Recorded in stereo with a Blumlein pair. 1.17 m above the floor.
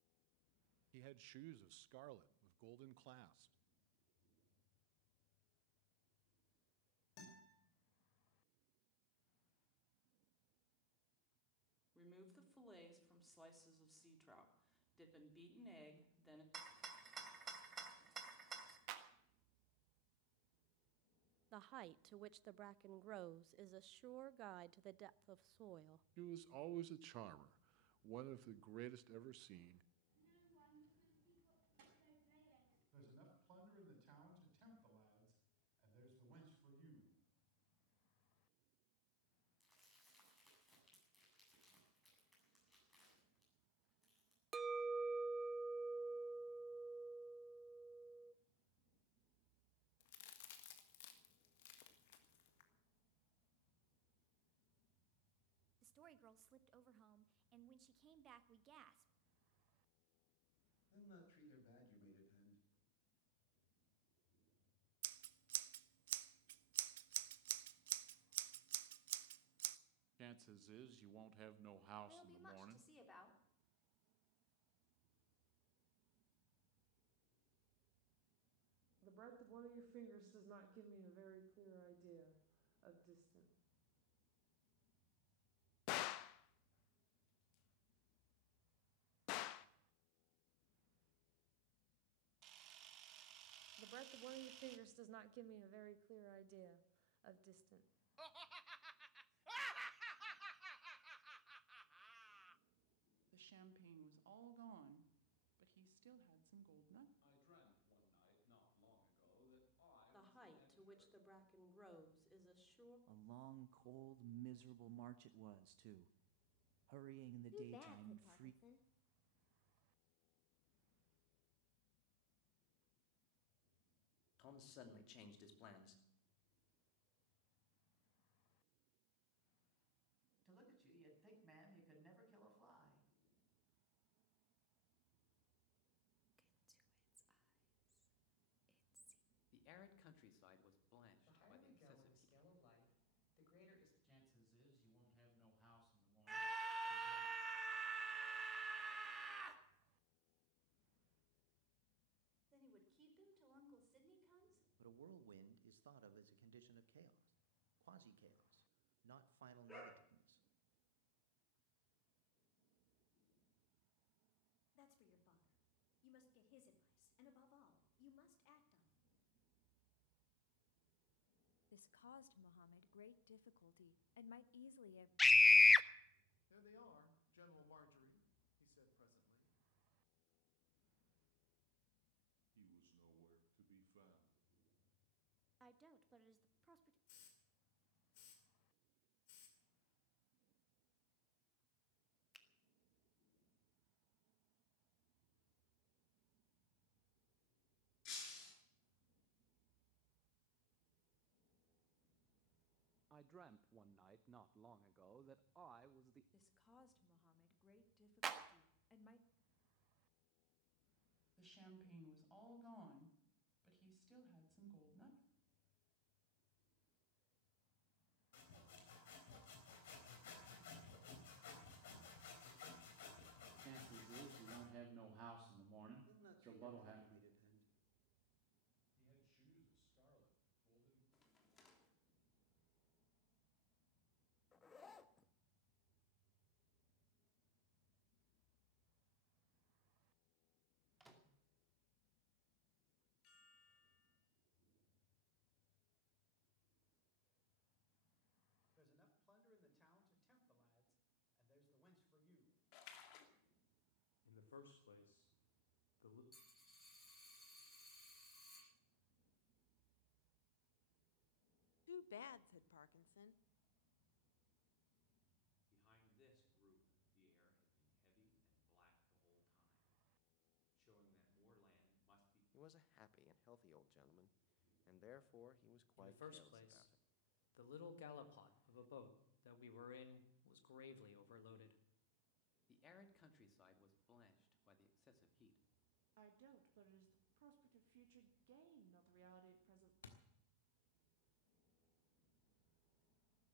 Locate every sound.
0.9 s a man speaking: 45° right, 0.6 m
7.2 s a guitar: 40° left, 5 m
11.9 s a woman speaking: straight ahead, 3.5 m
16.5 s a rattle: 20° right, 2.5 m
18.9 s a clap: 45° right, 1.4 m
21.5 s a woman speaking: 35° right, 0.5 m
26.2 s a man speaking: 40° right, 0.8 m
30.1 s a child speaking: 45° right, 5.5 m
32.9 s a man speaking: 40° right, 6 m
39.6 s crumpling: 5° left, 8 m
44.5 s a clink: 20° right, 0.5 m
50.0 s a crack: 50° left, 1.7 m
55.8 s a woman speaking: 30° right, 1.2 m
60.9 s a man speaking: 55° left, 6.5 m
65.0 s scissors: 55° right, 0.5 m
70.2 s a man speaking: 35° right, 1.2 m
72.1 s a woman speaking: 10° left, 3.5 m
79.0 s a woman speaking: 40° right, 1.8 m
85.9 s a gunshot: 45° left, 0.7 m
92.4 s a camera shutter: 35° right, 1.3 m
93.8 s a woman speaking: 45° right, 1.2 m
98.2 s laughter: 5° right, 0.6 m
103.3 s a woman speaking: 60° right, 1.4 m
107.2 s a man speaking: 60° left, 5.5 m
110.1 s a woman speaking: 5° left, 3 m
113.1 s a man speaking: 45° right, 0.7 m
117.5 s a woman speaking: 30° left, 1.3 m
124.4 s a man speaking: 40° left, 2.5 m
130.4 s a man speaking: 10° right, 7 m
136.4 s whispering: straight ahead, 1.6 m
139.5 s a man speaking: 45° left, 2 m
141.3 s a man speaking: 45° left, 7 m
144.0 s a man speaking: 5° left, 8.5 m
146.3 s a scream: 15° right, 2 m
152.5 s a woman speaking: 20° right, 5 m
154.8 s a man speaking: 65° right, 1.1 m
159.7 s a dog barking: 5° left, 8.5 m
164.8 s a woman speaking: 45° left, 2.5 m
171.7 s a woman speaking: 65° left, 0.6 m
175.2 s a scream: 10° left, 0.7 m
176.5 s a man speaking: 65° left, 1.9 m
182.6 s a man speaking: 65° right, 1.5 m
185.6 s a woman speaking: 15° right, 1.3 m
187.1 s a hiss: 50° left, 2.5 m
192.3 s a finger snap: 5° left, 1.4 m
198.1 s breaking glass: 40° left, 7.5 m
203.1 s a man speaking: 20° right, 0.7 m
206.3 s a woman speaking: 15° left, 2 m
208.2 s a clap: 25° right, 1.4 m
211.4 s a woman speaking: straight ahead, 6 m
218.3 s sawing: 55° left, 4 m
223.6 s a man speaking: 35° right, 3 m
226.1 s a man speaking: 60° right, 2.5 m
229.0 s a man speaking: 30° left, 7 m
231.1 s a crack: 20° left, 3.5 m
234.5 s a zipper: 20° left, 1.1 m
241.0 s a microwave: 5° right, 2.5 m
243.2 s a chime: 40° left, 8 m
248.8 s a man speaking: 10° left, 5.5 m
252.7 s a splash: 45° left, 2 m
254.2 s a man speaking: 65° left, 1.3 m
256.3 s a dropped coin: 10° left, 9.5 m
261.9 s a woman speaking: 65° left, 0.5 m
265.7 s a man speaking: 30° left, 3.5 m
272.5 s a man speaking: 35° left, 0.9 m
276.0 s a man speaking: 60° left, 1.7 m
282.7 s a man speaking: 25° left, 2.5 m
286.2 s a woman speaking: 55° right, 1.6 m
290.0 s a thud: 65° left, 1.5 m